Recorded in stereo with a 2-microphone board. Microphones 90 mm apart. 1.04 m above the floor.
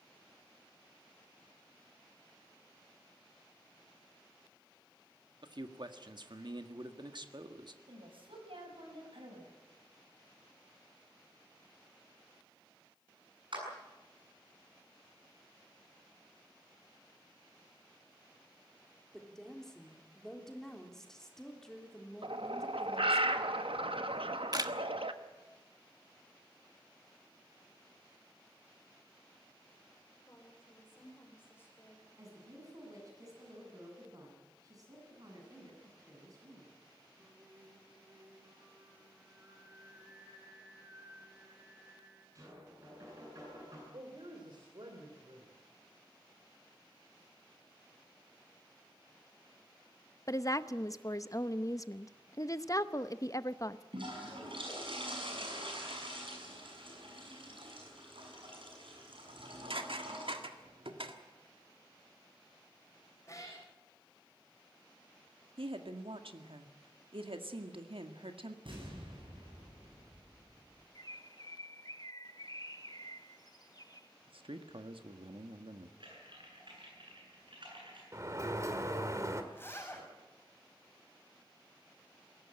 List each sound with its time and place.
5.4 s a man speaking: 55° right (ahead or behind), 1.7 m
7.9 s a woman speaking: 75° right (ahead or behind), 6.5 m
13.5 s a clap: 60° right (ahead or behind), 7.5 m
19.1 s a woman speaking: 5° left (ahead or behind), 3 m
22.2 s a bird: 75° right (ahead or behind), 1.3 m
24.1 s a camera shutter: 45° right (ahead or behind), 1.2 m
30.2 s a woman speaking: 30° left (ahead or behind), 4.5 m
32.2 s a woman speaking: 40° right (ahead or behind), 8.5 m
37.2 s singing: 20° right (ahead or behind), 3.5 m
42.4 s knocking: 40° right (ahead or behind), 8.5 m
43.9 s a woman speaking: 60° right (ahead or behind), 3 m
50.3 s a woman speaking: 35° left (ahead or behind), 0.8 m
53.9 s a toilet flushing: 70° right (ahead or behind), 6.5 m
59.3 s dishes clattering: 75° right (ahead or behind), 1.7 m
63.3 s a cat meowing: 30° left (ahead or behind), 5 m
65.6 s a woman speaking: 80° right, 2.0 m
68.7 s an explosion: 70° right (ahead or behind), 9 m
71.0 s a bird: 45° left (ahead or behind), 1.0 m
74.3 s a man speaking: 80° right, 1.6 m
76.0 s typing on a keyboard: 65° right (ahead or behind), 8.5 m
78.1 s a sliding door: 35° right (ahead or behind), 2.0 m
79.5 s a zipper: 20° left (ahead or behind), 7.5 m